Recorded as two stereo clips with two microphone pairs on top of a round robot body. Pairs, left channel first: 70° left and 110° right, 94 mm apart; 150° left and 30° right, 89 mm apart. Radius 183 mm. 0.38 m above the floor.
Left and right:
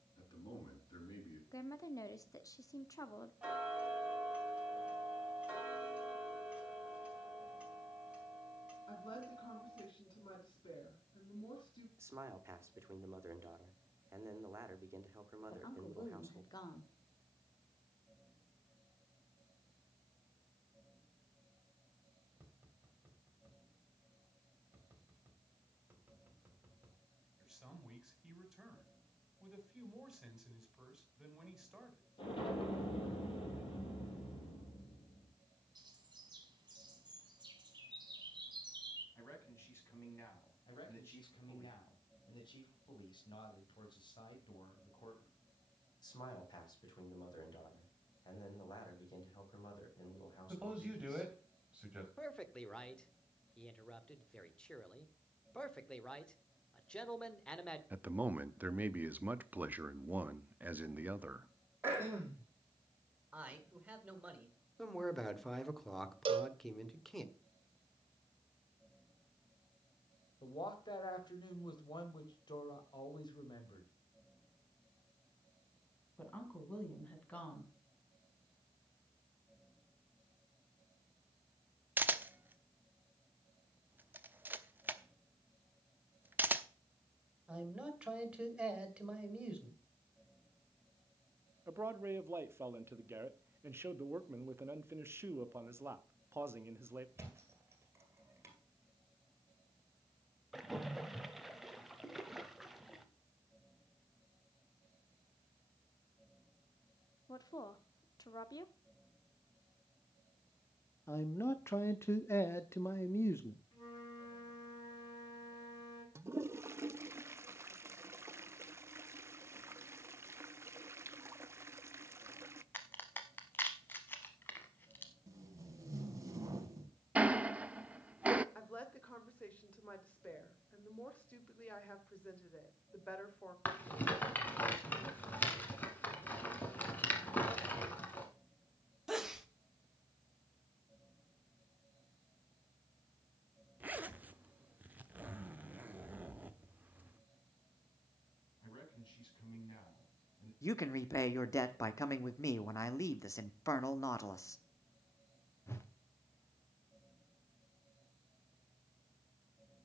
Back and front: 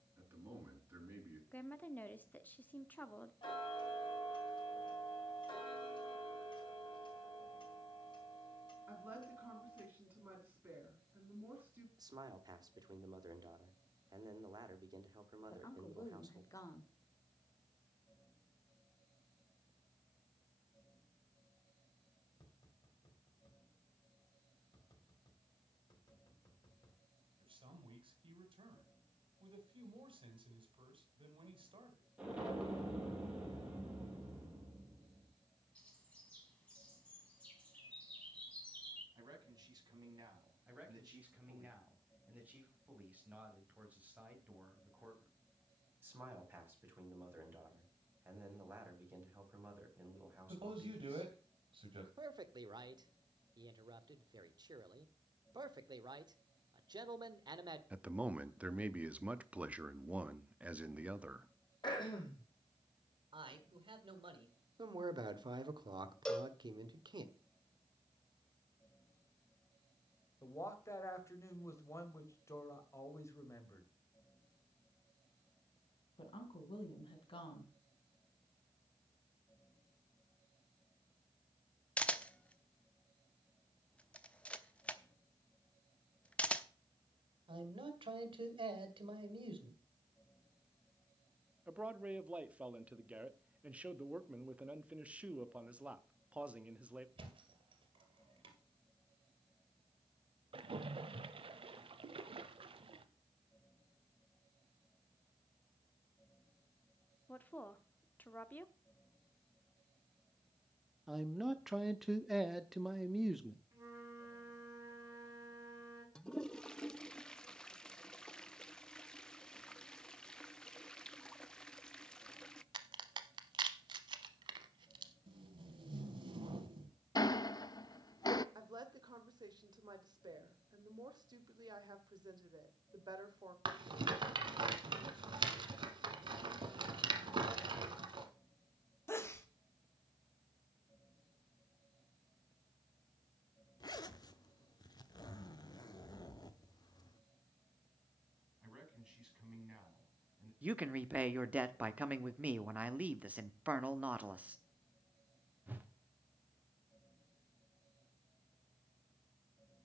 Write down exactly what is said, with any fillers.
Grandmother noticed that she seemed troubled. I've led the conversation to my despair, and the more stupid... A smile passed between the mother and daughter, and then the latter began to help her mother in the little William household. Had gone. For some weeks, he returned, with a few more cents in his purse than when he started. I reckon she's coming now. I reckon that she's coming now. And the chief of police nodded towards the side door of the courtroom. A smile passed between the mother and daughter, and then the latter began to help her mother in little household. Suppose you do it, suggested. Perfectly right, he interrupted very cheerily. Perfectly right. A gentleman and a man. At the moment, there may be as much pleasure in one as in the other. I, who have no money. Somewhere about five o'clock, Pod came into camp. The walk that afternoon was one which Dora always remembered. But Uncle William had gone. I'm not trying to add to my amusement. A broad ray of light fell into the garret and showed the workman with an unfinished shoe upon his lap, pausing in his labor. What for? To rob you? I'm not trying to add to my amusement. I've led the conversation to my despair, and the more stupidly I have presented it, the better for me. She's coming now. And you can repay your debt by coming with me when I leave this infernal Nautilus.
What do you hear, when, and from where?
0.2 s a man speaking: 30° left, 5.5 m
1.5 s a woman speaking: 85° left, 1.1 m
3.4 s ticking: 170° left, 4 m
8.9 s a woman speaking: 35° left, 6 m
12.0 s a man speaking: 55° right, 2.0 m
15.5 s a woman speaking: 100° left, 1.8 m
22.4 s tapping: straight behind, 3.5 m
27.4 s a man speaking: 25° right, 3 m
32.2 s an explosion: 45° left, 4 m
35.8 s a bird: 140° right, 3 m
39.1 s a man speaking: 10° left, 4.5 m
40.7 s a man speaking: 40° left, 2.5 m
46.0 s a man speaking: 35° left, 4.5 m
50.5 s a man speaking: 35° right, 3 m
52.2 s a man speaking: 10° right, 1.5 m
57.9 s a man speaking: 75° right, 1.0 m
61.8 s throat clearing: straight behind, 4 m
63.3 s a man speaking: 35° right, 2.5 m
64.8 s a man speaking: 20° right, 1.6 m
66.2 s a cowbell: 130° right, 0.6 m
70.4 s a man speaking: 95° left, 2.5 m
76.2 s a woman speaking: 145° left, 4 m
82.0 s a camera shutter: 155° right, 1.1 m
87.5 s a man speaking: 35° right, 3 m
91.7 s a man speaking: 90° right, 1.1 m
97.2 s a thud: 45° right, 2 m
100.5 s a splash: 25° right, 0.9 m
107.3 s a woman speaking: 85° left, 1.0 m
111.1 s a man speaking: 55° left, 0.9 m
113.7 s a flute: 25° left, 5.5 m
116.2 s a toilet flushing: 140° right, 0.7 m
122.7 s a crack: straight ahead, 0.6 m
125.3 s tape being pulled: 55° right, 1.1 m
127.2 s ticking: 175° left, 0.6 m
128.6 s a woman speaking: 5° right, 1.8 m
133.7 s a rattle: 5° right, 1.1 m
139.1 s a sneeze: 165° left, 1.5 m
143.8 s a zipper: 175° left, 0.9 m
148.6 s a man speaking: 50° left, 5 m
150.6 s a man speaking: 35° left, 1.0 m
155.7 s a whoosh: 25° left, 1.5 m